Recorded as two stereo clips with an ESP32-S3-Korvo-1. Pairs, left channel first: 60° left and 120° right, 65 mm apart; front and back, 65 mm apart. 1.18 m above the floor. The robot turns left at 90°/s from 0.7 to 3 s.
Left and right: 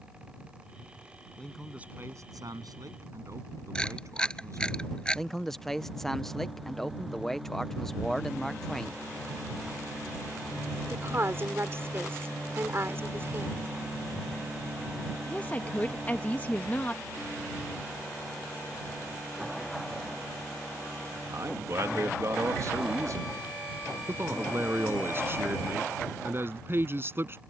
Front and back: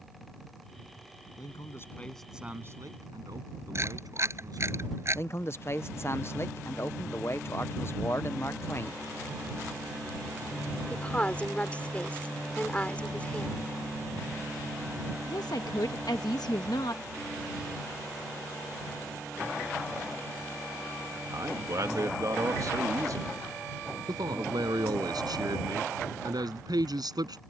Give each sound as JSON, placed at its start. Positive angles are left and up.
{"t": 1.4, "sound": "a man speaking", "azimuth_deg": -15}
{"t": 3.8, "sound": "a camera shutter", "azimuth_deg": 135}
{"t": 5.2, "sound": "a man speaking", "azimuth_deg": -25}
{"t": 10.9, "sound": "a woman speaking", "azimuth_deg": -70}
{"t": 15.3, "sound": "a woman speaking", "azimuth_deg": -5}
{"t": 21.3, "sound": "a man speaking", "azimuth_deg": -155}
{"t": 24.1, "sound": "a man speaking", "azimuth_deg": -175}